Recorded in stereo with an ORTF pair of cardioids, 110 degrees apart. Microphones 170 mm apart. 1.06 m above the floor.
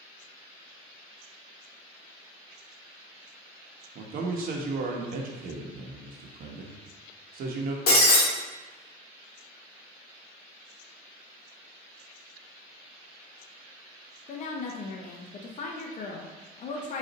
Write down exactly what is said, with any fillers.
Montgomery says you are an educated man, Mister Prendick. Says you know... For now, nothing remains but to find your girl, and we'll try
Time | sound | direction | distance
4.0 | a man speaking | 55° right | 0.9 m
7.9 | breaking glass | 65° left | 1.7 m
14.3 | a woman speaking | 45° left | 0.6 m